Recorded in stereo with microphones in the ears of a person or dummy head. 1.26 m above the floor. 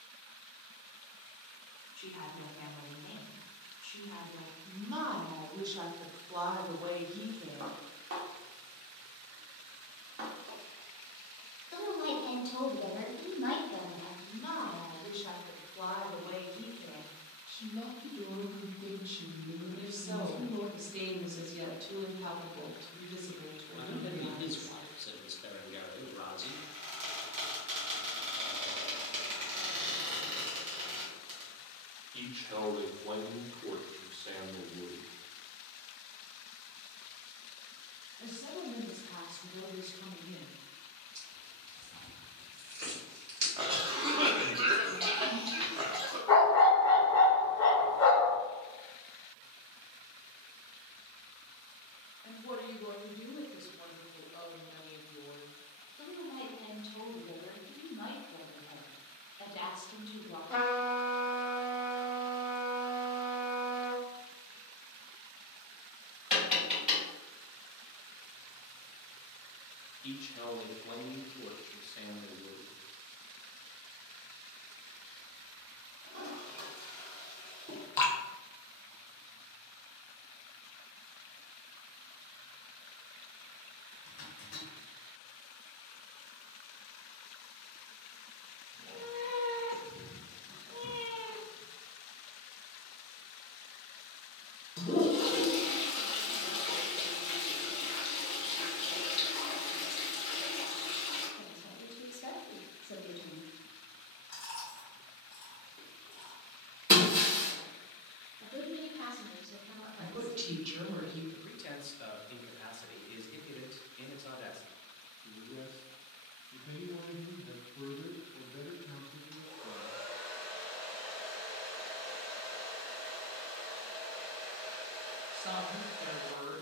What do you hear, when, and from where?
2.0 s a woman speaking: 70° left (ahead or behind), 1.0 m
4.7 s a woman speaking: 20° right (ahead or behind), 0.7 m
7.6 s dishes clattering: 40° right (ahead or behind), 0.6 m
11.7 s a woman speaking: 60° left (ahead or behind), 1.2 m
14.2 s a woman speaking: 25° left (ahead or behind), 1.5 m
17.5 s a woman speaking: 10° right (ahead or behind), 1.2 m
19.7 s a woman speaking: 35° right (ahead or behind), 1.8 m
23.8 s a man speaking: 40° left (ahead or behind), 0.8 m
26.4 s a squeak: 35° right (ahead or behind), 1.3 m
32.1 s a man speaking: 30° right (ahead or behind), 0.8 m
38.2 s a woman speaking: 10° right (ahead or behind), 1.9 m
41.1 s tearing paper: 35° right (ahead or behind), 1.5 m
43.6 s a cough: 25° right (ahead or behind), 0.6 m
46.3 s a dog barking: 15° left (ahead or behind), 0.9 m
52.2 s a woman speaking: 40° left (ahead or behind), 0.6 m
56.0 s a woman speaking: 25° left (ahead or behind), 1.4 m
60.5 s a trumpet: 10° left (ahead or behind), 1.8 m
66.3 s tapping: centre (ahead or behind), 1.9 m
70.0 s a man speaking: 45° left (ahead or behind), 1.2 m
76.0 s a toilet flushing: 45° right (ahead or behind), 1.3 m
78.0 s dripping: 15° left (ahead or behind), 0.7 m
84.1 s a zipper: 55° left (ahead or behind), 1.1 m
88.7 s a cat meowing: 5° left (ahead or behind), 1.8 m
94.8 s a toilet flushing: 35° left (ahead or behind), 1.6 m
101.4 s a woman speaking: 55° left (ahead or behind), 0.7 m
104.3 s chewing: 40° left (ahead or behind), 1.0 m
106.9 s breaking glass: 15° right (ahead or behind), 1.6 m
108.4 s a woman speaking: 50° right (ahead or behind), 0.8 m
110.0 s a woman speaking: 35° right (ahead or behind), 1.1 m
111.3 s a man speaking: 45° left (ahead or behind), 0.7 m
115.2 s a man speaking: 25° left (ahead or behind), 0.9 m
119.3 s a hair dryer: 5° right (ahead or behind), 0.7 m
125.3 s a woman speaking: 30° right (ahead or behind), 0.6 m